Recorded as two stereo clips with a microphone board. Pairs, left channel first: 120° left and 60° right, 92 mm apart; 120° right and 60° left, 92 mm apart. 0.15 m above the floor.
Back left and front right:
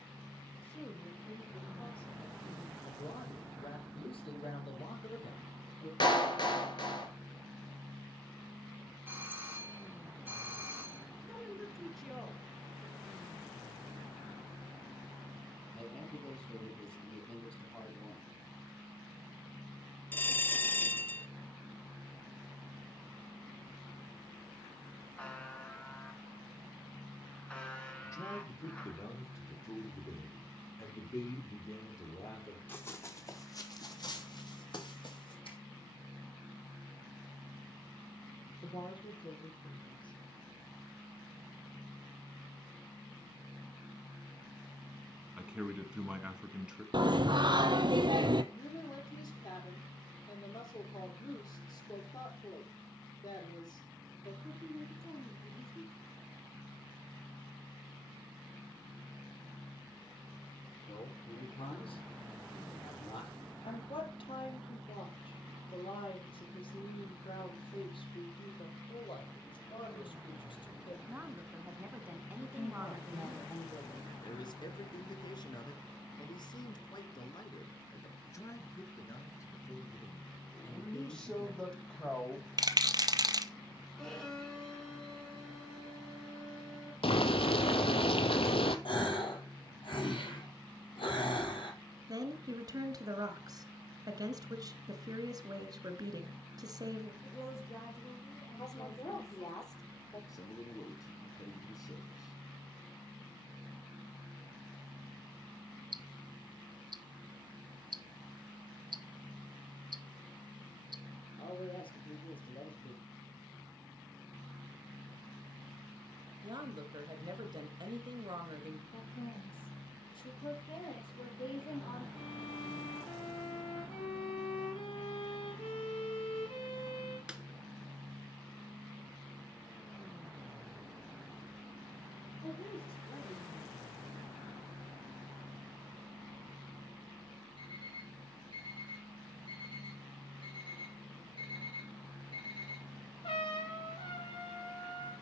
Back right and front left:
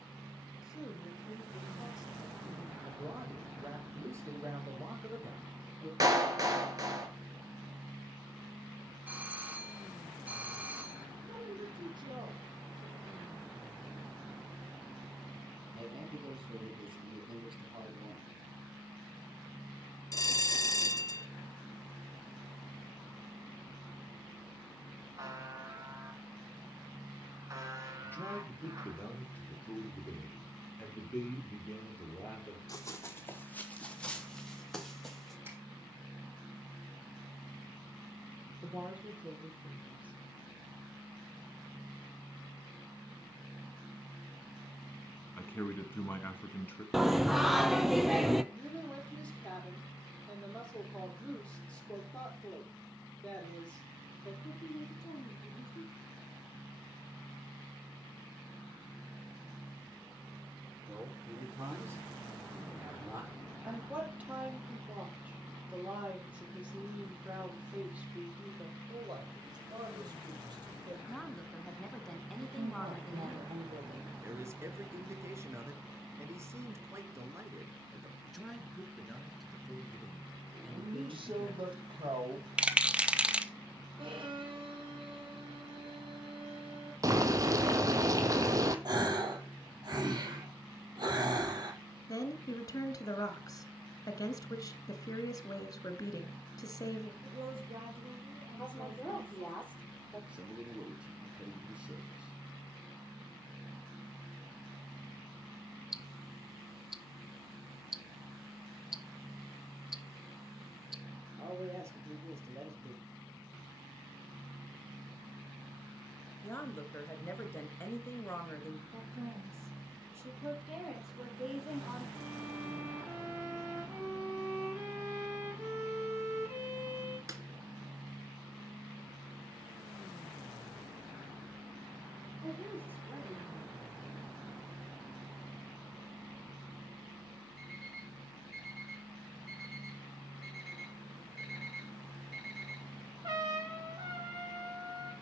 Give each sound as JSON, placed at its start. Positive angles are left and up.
{"t": 0.6, "sound": "a woman speaking", "azimuth_deg": -170, "distance_m": 2.5}
{"t": 2.8, "sound": "a man speaking", "azimuth_deg": 120, "distance_m": 5.5}
{"t": 6.0, "sound": "a clap", "azimuth_deg": 100, "distance_m": 2.5}
{"t": 9.1, "sound": "a doorbell", "azimuth_deg": -5, "distance_m": 1.8}
{"t": 11.3, "sound": "a woman speaking", "azimuth_deg": 30, "distance_m": 2.5}
{"t": 15.7, "sound": "a man speaking", "azimuth_deg": 40, "distance_m": 5.0}
{"t": 20.1, "sound": "a bell", "azimuth_deg": -170, "distance_m": 0.6}
{"t": 25.2, "sound": "a buzzer", "azimuth_deg": 50, "distance_m": 1.9}
{"t": 28.0, "sound": "a man speaking", "azimuth_deg": 170, "distance_m": 3.5}
{"t": 32.7, "sound": "running footsteps", "azimuth_deg": -170, "distance_m": 2.0}
{"t": 35.5, "sound": "a finger snap", "azimuth_deg": 125, "distance_m": 6.0}
{"t": 38.6, "sound": "a woman speaking", "azimuth_deg": 135, "distance_m": 3.0}
{"t": 45.4, "sound": "a man speaking", "azimuth_deg": -120, "distance_m": 1.2}
{"t": 46.9, "sound": "singing", "azimuth_deg": -25, "distance_m": 0.9}
{"t": 48.5, "sound": "a woman speaking", "azimuth_deg": 165, "distance_m": 5.0}
{"t": 54.4, "sound": "a man speaking", "azimuth_deg": -155, "distance_m": 2.0}
{"t": 60.9, "sound": "a man speaking", "azimuth_deg": 125, "distance_m": 5.5}
{"t": 63.6, "sound": "a woman speaking", "azimuth_deg": 135, "distance_m": 4.5}
{"t": 68.9, "sound": "a man speaking", "azimuth_deg": 100, "distance_m": 4.5}
{"t": 71.1, "sound": "a woman speaking", "azimuth_deg": -40, "distance_m": 1.1}
{"t": 72.4, "sound": "a woman speaking", "azimuth_deg": 45, "distance_m": 3.0}
{"t": 74.2, "sound": "a man speaking", "azimuth_deg": 110, "distance_m": 2.0}
{"t": 78.3, "sound": "a man speaking", "azimuth_deg": 150, "distance_m": 2.0}
{"t": 80.5, "sound": "a man speaking", "azimuth_deg": 40, "distance_m": 5.0}
{"t": 82.6, "sound": "a rattle", "azimuth_deg": -20, "distance_m": 0.8}
{"t": 84.0, "sound": "a violin", "azimuth_deg": 35, "distance_m": 4.5}
{"t": 87.0, "sound": "boiling", "azimuth_deg": 110, "distance_m": 1.2}
{"t": 88.8, "sound": "a gasp", "azimuth_deg": 100, "distance_m": 3.0}
{"t": 92.1, "sound": "a woman speaking", "azimuth_deg": -85, "distance_m": 1.6}
{"t": 97.2, "sound": "a woman speaking", "azimuth_deg": 60, "distance_m": 4.0}
{"t": 98.6, "sound": "a woman speaking", "azimuth_deg": 165, "distance_m": 4.5}
{"t": 100.3, "sound": "a man speaking", "azimuth_deg": 130, "distance_m": 1.3}
{"t": 105.9, "sound": "ticking", "azimuth_deg": -25, "distance_m": 0.8}
{"t": 111.4, "sound": "a man speaking", "azimuth_deg": 120, "distance_m": 3.5}
{"t": 116.4, "sound": "a woman speaking", "azimuth_deg": -60, "distance_m": 1.8}
{"t": 118.9, "sound": "a woman speaking", "azimuth_deg": 120, "distance_m": 3.5}
{"t": 120.4, "sound": "a woman speaking", "azimuth_deg": 145, "distance_m": 4.5}
{"t": 122.1, "sound": "a violin", "azimuth_deg": 130, "distance_m": 6.0}
{"t": 127.3, "sound": "a snare drum", "azimuth_deg": 15, "distance_m": 1.6}
{"t": 132.4, "sound": "a woman speaking", "azimuth_deg": 125, "distance_m": 6.5}
{"t": 137.6, "sound": "an alarm clock", "azimuth_deg": 145, "distance_m": 5.0}
{"t": 143.2, "sound": "a trumpet", "azimuth_deg": 105, "distance_m": 3.5}